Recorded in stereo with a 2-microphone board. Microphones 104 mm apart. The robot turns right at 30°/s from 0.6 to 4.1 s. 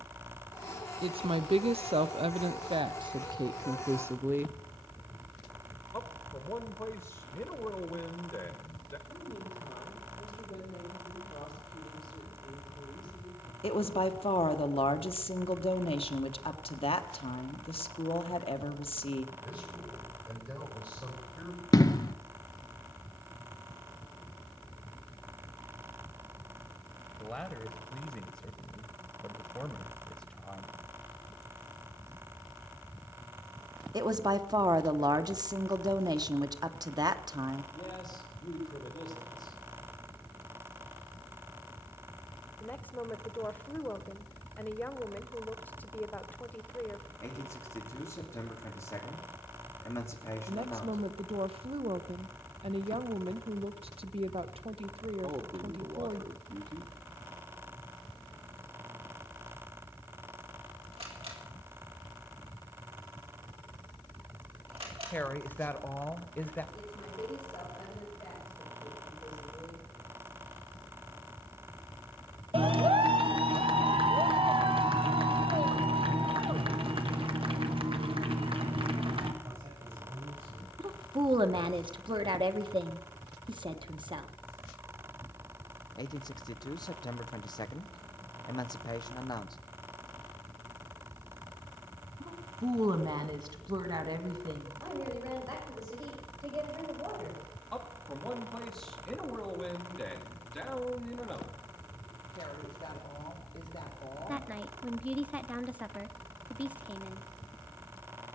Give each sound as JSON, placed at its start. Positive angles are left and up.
{"t": 1.0, "sound": "a woman speaking", "azimuth_deg": -115, "distance_m": 0.5}
{"t": 5.9, "sound": "a man speaking", "side_deg": 30, "distance_m": 1.0}
{"t": 9.1, "sound": "a woman speaking", "side_deg": 50, "distance_m": 4.0}
{"t": 13.6, "sound": "a woman speaking", "side_deg": 70, "distance_m": 1.2}
{"t": 19.4, "sound": "a man speaking", "side_deg": -15, "distance_m": 7.5}
{"t": 21.7, "sound": "an explosion", "side_deg": 40, "distance_m": 0.8}
{"t": 27.2, "sound": "a man speaking", "side_deg": 10, "distance_m": 1.0}
{"t": 33.9, "sound": "a woman speaking", "side_deg": -40, "distance_m": 1.0}
{"t": 37.7, "sound": "a man speaking", "side_deg": 45, "distance_m": 3.5}
{"t": 42.6, "sound": "a woman speaking", "side_deg": 15, "distance_m": 1.0}
{"t": 47.2, "sound": "a man speaking", "side_deg": 30, "distance_m": 3.0}
{"t": 50.5, "sound": "a woman speaking", "side_deg": -75, "distance_m": 0.7}
{"t": 55.2, "sound": "a man speaking", "side_deg": -50, "distance_m": 1.1}
{"t": 60.9, "sound": "a camera shutter", "side_deg": -75, "distance_m": 4.5}
{"t": 65.1, "sound": "a woman speaking", "side_deg": 20, "distance_m": 1.1}
{"t": 66.7, "sound": "a woman speaking", "side_deg": 25, "distance_m": 5.0}
{"t": 72.5, "sound": "a clap", "side_deg": -65, "distance_m": 1.2}
{"t": 79.4, "sound": "a man speaking", "side_deg": -80, "distance_m": 9.0}
{"t": 80.8, "sound": "a woman speaking", "side_deg": -55, "distance_m": 1.1}
{"t": 86.0, "sound": "a man speaking", "side_deg": 45, "distance_m": 0.7}
{"t": 92.2, "sound": "a woman speaking", "side_deg": -45, "distance_m": 1.9}
{"t": 94.8, "sound": "a woman speaking", "side_deg": -40, "distance_m": 7.0}
{"t": 97.7, "sound": "a man speaking", "side_deg": 5, "distance_m": 2.5}
{"t": 102.3, "sound": "a woman speaking", "side_deg": 50, "distance_m": 3.5}
{"t": 104.3, "sound": "a woman speaking", "side_deg": -15, "distance_m": 0.7}